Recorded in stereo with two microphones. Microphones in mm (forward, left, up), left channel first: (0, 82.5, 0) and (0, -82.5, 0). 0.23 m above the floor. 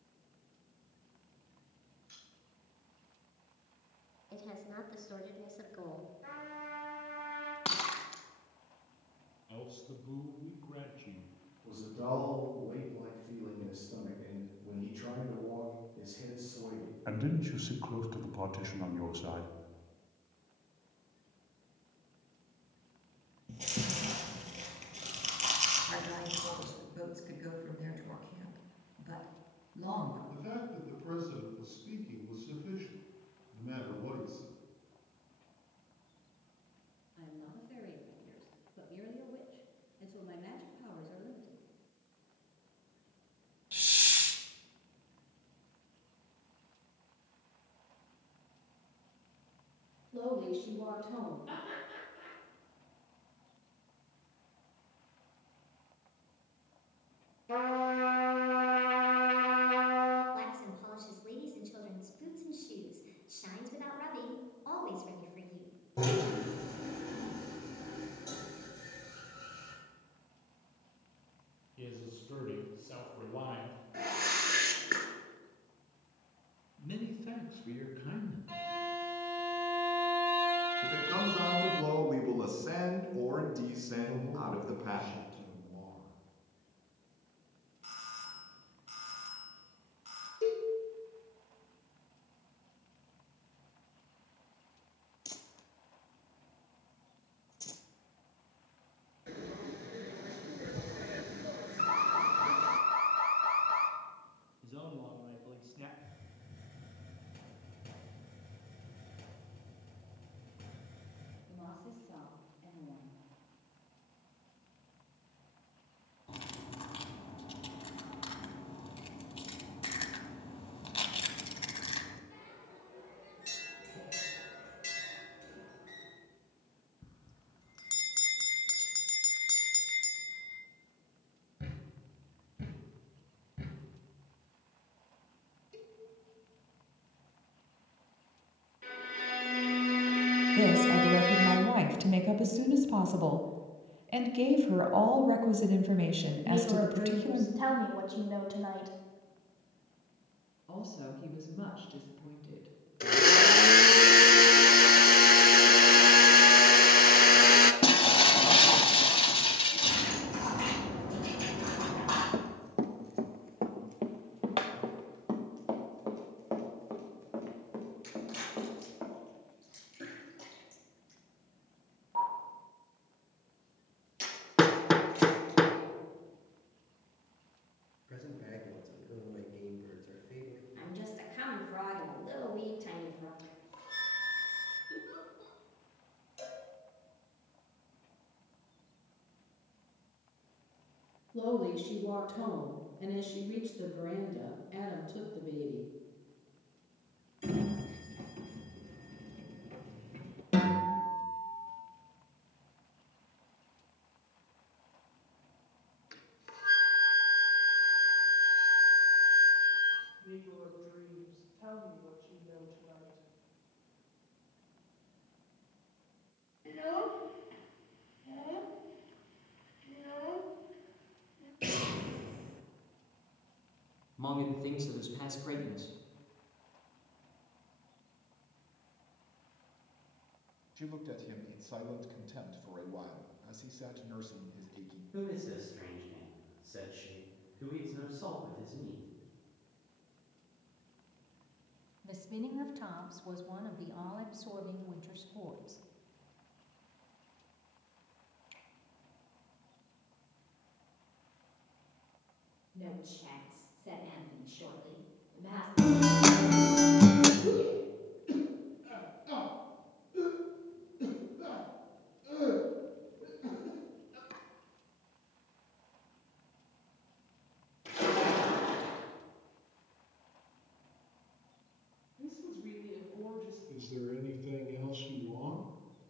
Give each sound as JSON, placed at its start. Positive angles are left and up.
{"t": 2.1, "sound": "a pop", "side_deg": -65, "distance_m": 6.0}
{"t": 4.3, "sound": "a woman speaking", "side_deg": 25, "distance_m": 2.0}
{"t": 6.2, "sound": "a trumpet", "side_deg": -75, "distance_m": 4.0}
{"t": 7.7, "sound": "breaking glass", "side_deg": 35, "distance_m": 2.0}
{"t": 9.5, "sound": "a man speaking", "side_deg": 30, "distance_m": 2.0}
{"t": 11.6, "sound": "a man speaking", "side_deg": -35, "distance_m": 6.0}
{"t": 17.1, "sound": "a man speaking", "side_deg": -20, "distance_m": 1.6}
{"t": 23.5, "sound": "chewing", "side_deg": -45, "distance_m": 1.9}
{"t": 25.9, "sound": "a woman speaking", "side_deg": -70, "distance_m": 3.5}
{"t": 30.3, "sound": "a man speaking", "side_deg": -70, "distance_m": 5.0}
{"t": 37.2, "sound": "a woman speaking", "side_deg": 55, "distance_m": 2.5}
{"t": 43.7, "sound": "a hiss", "side_deg": -10, "distance_m": 1.2}
{"t": 50.1, "sound": "a woman speaking", "side_deg": -45, "distance_m": 6.5}
{"t": 51.5, "sound": "laughter", "side_deg": 0, "distance_m": 5.5}
{"t": 57.5, "sound": "a trumpet", "side_deg": 60, "distance_m": 3.0}
{"t": 60.3, "sound": "a woman speaking", "side_deg": 60, "distance_m": 3.0}
{"t": 66.0, "sound": "a drill", "side_deg": 20, "distance_m": 5.5}
{"t": 71.8, "sound": "a man speaking", "side_deg": 55, "distance_m": 5.0}
{"t": 73.9, "sound": "a whoosh", "side_deg": -70, "distance_m": 2.5}
{"t": 76.8, "sound": "a man speaking", "side_deg": 50, "distance_m": 2.5}
{"t": 78.5, "sound": "a violin", "side_deg": -15, "distance_m": 0.7}
{"t": 80.8, "sound": "a man speaking", "side_deg": -20, "distance_m": 3.0}
{"t": 84.0, "sound": "a man speaking", "side_deg": -70, "distance_m": 6.5}
{"t": 87.8, "sound": "a doorbell", "side_deg": -40, "distance_m": 2.5}
{"t": 90.4, "sound": "a cowbell", "side_deg": 45, "distance_m": 4.5}
{"t": 95.2, "sound": "crumpling", "side_deg": 20, "distance_m": 0.8}
{"t": 99.3, "sound": "frying", "side_deg": -75, "distance_m": 1.1}
{"t": 101.8, "sound": "an alarm", "side_deg": 60, "distance_m": 1.4}
{"t": 104.6, "sound": "a man speaking", "side_deg": -30, "distance_m": 2.5}
{"t": 106.0, "sound": "a hiss", "side_deg": 65, "distance_m": 3.0}
{"t": 111.5, "sound": "a woman speaking", "side_deg": 40, "distance_m": 5.0}
{"t": 116.3, "sound": "cutlery clinking", "side_deg": 35, "distance_m": 1.0}
{"t": 122.3, "sound": "a bell", "side_deg": 50, "distance_m": 3.0}
{"t": 127.0, "sound": "a bell", "side_deg": 25, "distance_m": 1.1}
{"t": 131.6, "sound": "a thud", "side_deg": -75, "distance_m": 2.0}
{"t": 135.7, "sound": "a cowbell", "side_deg": -60, "distance_m": 1.8}
{"t": 138.8, "sound": "a violin", "side_deg": -50, "distance_m": 2.5}
{"t": 140.6, "sound": "a woman speaking", "side_deg": -35, "distance_m": 1.3}
{"t": 146.5, "sound": "a woman speaking", "side_deg": -20, "distance_m": 1.3}
{"t": 150.7, "sound": "a woman speaking", "side_deg": 35, "distance_m": 3.5}
{"t": 153.0, "sound": "a blender", "side_deg": 60, "distance_m": 0.6}
{"t": 157.8, "sound": "breaking glass", "side_deg": 35, "distance_m": 0.8}
{"t": 159.8, "sound": "cutlery clinking", "side_deg": -25, "distance_m": 7.0}
{"t": 162.3, "sound": "running footsteps", "side_deg": -65, "distance_m": 0.9}
{"t": 168.0, "sound": "a crack", "side_deg": -50, "distance_m": 7.0}
{"t": 174.6, "sound": "hammering", "side_deg": 5, "distance_m": 0.7}
{"t": 178.1, "sound": "a man speaking", "side_deg": 60, "distance_m": 3.5}
{"t": 180.8, "sound": "a woman speaking", "side_deg": 45, "distance_m": 4.5}
{"t": 183.4, "sound": "a flute", "side_deg": 25, "distance_m": 2.5}
{"t": 184.9, "sound": "a giggle", "side_deg": 60, "distance_m": 2.0}
{"t": 186.4, "sound": "a cowbell", "side_deg": 35, "distance_m": 2.5}
{"t": 191.3, "sound": "a woman speaking", "side_deg": 45, "distance_m": 4.0}
{"t": 197.4, "sound": "a sliding door", "side_deg": -45, "distance_m": 0.9}
{"t": 200.5, "sound": "a guitar", "side_deg": 45, "distance_m": 4.0}
{"t": 206.1, "sound": "a flute", "side_deg": 70, "distance_m": 1.0}
{"t": 210.2, "sound": "a woman speaking", "side_deg": -20, "distance_m": 7.0}
{"t": 216.7, "sound": "a child speaking", "side_deg": 50, "distance_m": 1.6}
{"t": 221.6, "sound": "an explosion", "side_deg": -55, "distance_m": 1.3}
{"t": 224.2, "sound": "a man speaking", "side_deg": 20, "distance_m": 2.5}
{"t": 230.8, "sound": "a man speaking", "side_deg": -25, "distance_m": 1.7}
{"t": 235.1, "sound": "a man speaking", "side_deg": -15, "distance_m": 4.0}
{"t": 242.0, "sound": "a woman speaking", "side_deg": -25, "distance_m": 1.4}
{"t": 248.5, "sound": "a finger snap", "side_deg": -30, "distance_m": 1.4}
{"t": 252.7, "sound": "a woman speaking", "side_deg": -55, "distance_m": 7.0}
{"t": 255.8, "sound": "a guitar", "side_deg": 0, "distance_m": 0.8}
{"t": 257.4, "sound": "a shout", "side_deg": 60, "distance_m": 3.0}
{"t": 264.3, "sound": "chopping", "side_deg": -35, "distance_m": 1.8}
{"t": 267.9, "sound": "a splash", "side_deg": 45, "distance_m": 5.0}
{"t": 272.2, "sound": "a woman speaking", "side_deg": 10, "distance_m": 5.5}
{"t": 273.7, "sound": "a man speaking", "side_deg": -50, "distance_m": 2.5}